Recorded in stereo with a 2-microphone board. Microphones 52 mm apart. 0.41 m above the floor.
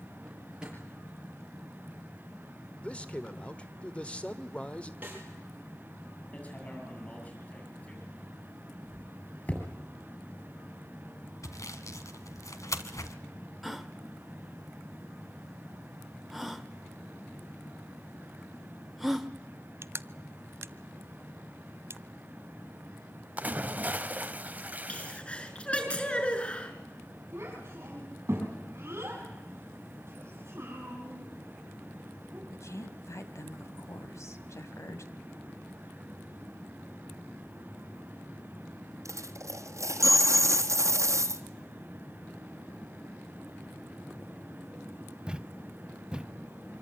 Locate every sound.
0.2 s a drawer: 15° right (ahead or behind), 6 m
2.8 s a man speaking: 20° left (ahead or behind), 1.6 m
5.0 s a snare drum: 30° right (ahead or behind), 7.5 m
6.3 s hammering: 30° left (ahead or behind), 8 m
11.4 s sawing: 75° left (ahead or behind), 1.7 m
13.6 s a gasp: centre (ahead or behind), 1.1 m
19.8 s crushing: 50° right (ahead or behind), 0.6 m
23.4 s a splash: 30° right (ahead or behind), 0.7 m
24.9 s a sneeze: 25° left (ahead or behind), 6 m
27.3 s a child speaking: 45° right (ahead or behind), 8 m
32.5 s a woman speaking: 65° left (ahead or behind), 2.5 m
39.0 s a dropped coin: 70° right (ahead or behind), 1.4 m
45.3 s a thud: 15° right (ahead or behind), 0.6 m